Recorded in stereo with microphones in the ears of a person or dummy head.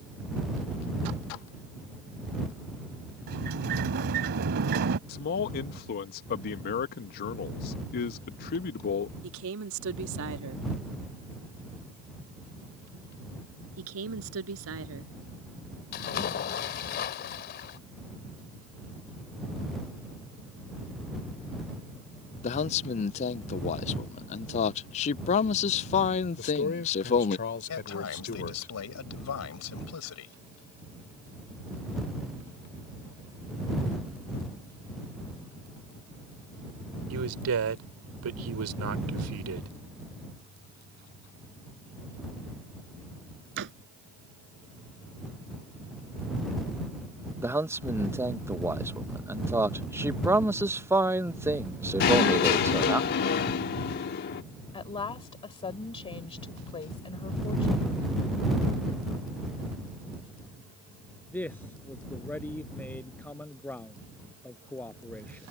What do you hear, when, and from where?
3.3 s a sliding door: 40° right (ahead or behind)
5.1 s a man speaking: 50° left (ahead or behind)
9.2 s a woman speaking: 55° right (ahead or behind)
13.8 s a woman speaking: 85° right
15.9 s a splash: 50° left (ahead or behind)
22.4 s a man speaking: 30° left (ahead or behind)
26.4 s a man speaking: 50° left (ahead or behind)
27.7 s a man speaking: 80° left
37.1 s a man speaking: 85° right
43.6 s a door slam: 45° right (ahead or behind)
47.4 s a man speaking: 5° right (ahead or behind)
52.0 s knocking: 50° left (ahead or behind)
54.7 s a woman speaking: 30° left (ahead or behind)
61.3 s a man speaking: 15° left (ahead or behind)